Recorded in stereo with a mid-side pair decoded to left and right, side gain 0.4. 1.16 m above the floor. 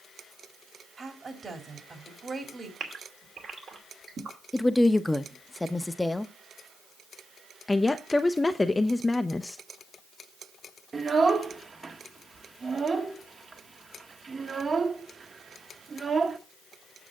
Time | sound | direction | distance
1.0 | a woman speaking | 45° right | 3 m
2.8 | a gasp | 55° right | 2.5 m
4.5 | a woman speaking | 15° left | 0.9 m
7.7 | a woman speaking | 20° left | 0.7 m
10.9 | a child speaking | 35° right | 1.3 m